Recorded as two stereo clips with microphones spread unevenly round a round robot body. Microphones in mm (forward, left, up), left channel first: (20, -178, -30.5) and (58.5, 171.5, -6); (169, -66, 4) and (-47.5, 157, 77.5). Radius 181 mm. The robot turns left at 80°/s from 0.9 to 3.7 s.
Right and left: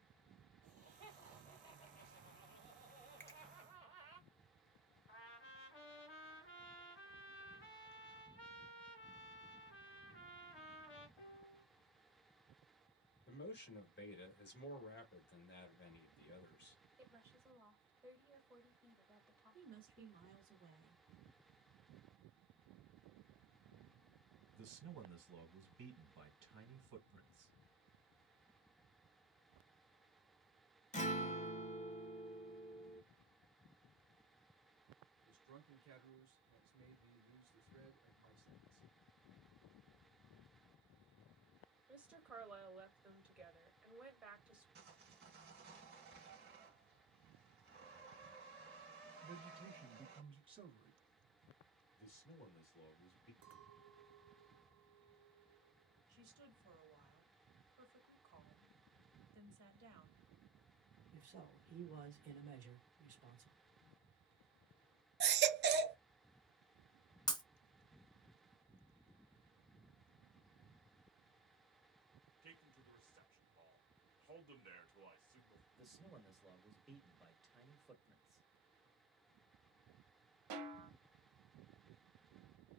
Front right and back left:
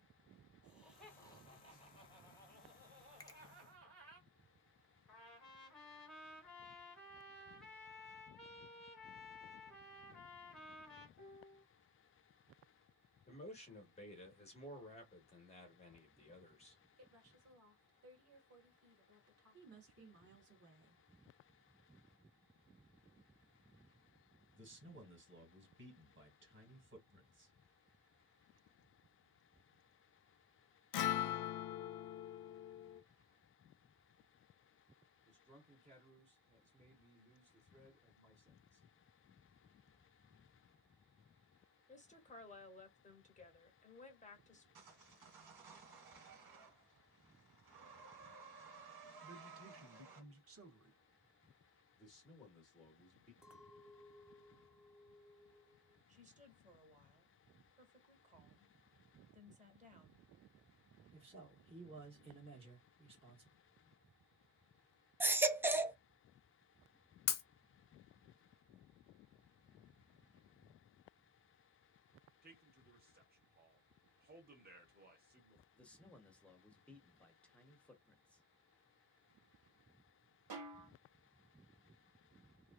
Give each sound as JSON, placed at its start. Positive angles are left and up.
{"t": 0.6, "sound": "laughter", "azimuth_deg": 25, "distance_m": 1.6}
{"t": 3.2, "sound": "a finger snap", "azimuth_deg": -25, "distance_m": 0.7}
{"t": 5.1, "sound": "a trumpet", "azimuth_deg": -110, "distance_m": 1.3}
{"t": 11.2, "sound": "a piano", "azimuth_deg": -115, "distance_m": 0.6}
{"t": 13.3, "sound": "a man speaking", "azimuth_deg": -70, "distance_m": 1.0}
{"t": 17.0, "sound": "a woman speaking", "azimuth_deg": 165, "distance_m": 1.4}
{"t": 19.5, "sound": "a woman speaking", "azimuth_deg": 110, "distance_m": 0.8}
{"t": 24.5, "sound": "a man speaking", "azimuth_deg": 80, "distance_m": 2.0}
{"t": 30.9, "sound": "a guitar", "azimuth_deg": -25, "distance_m": 0.5}
{"t": 35.2, "sound": "a man speaking", "azimuth_deg": 60, "distance_m": 1.0}
{"t": 41.9, "sound": "a woman speaking", "azimuth_deg": -5, "distance_m": 1.2}
{"t": 44.8, "sound": "sawing", "azimuth_deg": 145, "distance_m": 1.9}
{"t": 49.2, "sound": "a man speaking", "azimuth_deg": 150, "distance_m": 0.9}
{"t": 52.0, "sound": "a man speaking", "azimuth_deg": -90, "distance_m": 1.2}
{"t": 53.4, "sound": "a clink", "azimuth_deg": 35, "distance_m": 0.8}
{"t": 56.1, "sound": "a woman speaking", "azimuth_deg": 60, "distance_m": 1.4}
{"t": 61.1, "sound": "a man speaking", "azimuth_deg": 55, "distance_m": 1.4}
{"t": 65.2, "sound": "a baby crying", "azimuth_deg": 35, "distance_m": 0.6}
{"t": 67.3, "sound": "breaking glass", "azimuth_deg": -25, "distance_m": 0.6}
{"t": 72.4, "sound": "a man speaking", "azimuth_deg": 90, "distance_m": 1.5}
{"t": 75.8, "sound": "a man speaking", "azimuth_deg": -15, "distance_m": 0.8}
{"t": 80.5, "sound": "a snare drum", "azimuth_deg": 115, "distance_m": 1.5}